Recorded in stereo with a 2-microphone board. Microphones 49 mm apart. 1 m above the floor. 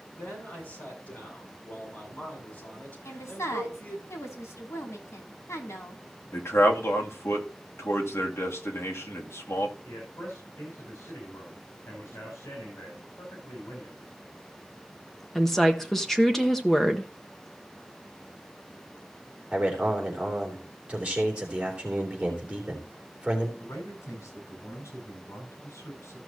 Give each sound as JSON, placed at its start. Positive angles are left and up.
{"t": 0.2, "sound": "a man speaking", "side_deg": 35, "distance_m": 7.5}
{"t": 3.0, "sound": "a woman speaking", "side_deg": 75, "distance_m": 2.5}
{"t": 6.3, "sound": "a man speaking", "side_deg": 65, "distance_m": 2.0}
{"t": 9.8, "sound": "a man speaking", "side_deg": 80, "distance_m": 3.5}
{"t": 15.3, "sound": "a woman speaking", "side_deg": 5, "distance_m": 0.8}
{"t": 19.5, "sound": "a man speaking", "side_deg": -20, "distance_m": 3.5}
{"t": 23.6, "sound": "a man speaking", "side_deg": 75, "distance_m": 5.0}